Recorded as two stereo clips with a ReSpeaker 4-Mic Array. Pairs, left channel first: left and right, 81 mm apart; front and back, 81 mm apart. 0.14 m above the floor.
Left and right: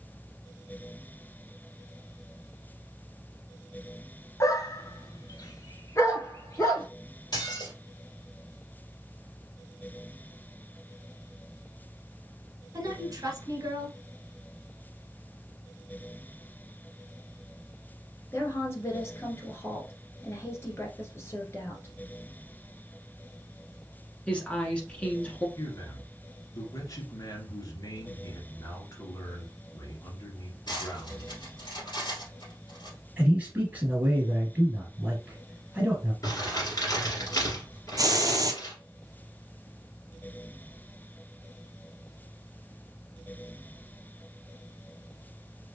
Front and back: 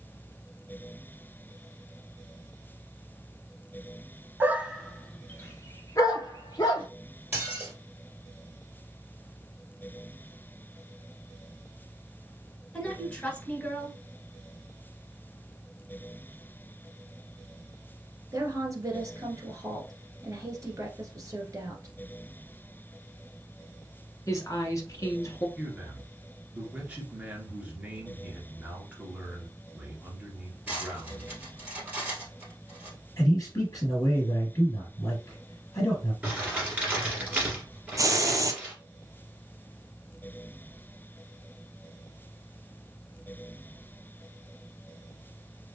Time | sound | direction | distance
4.4 | a dog barking | 125° left | 0.6 m
7.3 | dishes clattering | 115° left | 2.0 m
12.7 | a woman speaking | 70° right | 1.6 m
18.3 | a woman speaking | 140° left | 1.7 m
24.3 | a woman speaking | 20° left | 1.4 m
25.6 | a man speaking | 115° left | 1.7 m
30.7 | cutlery clinking | 115° left | 1.7 m
33.2 | a man speaking | 25° right | 1.6 m
36.2 | crumpling | 115° left | 2.0 m
38.0 | a hiss | 135° right | 0.6 m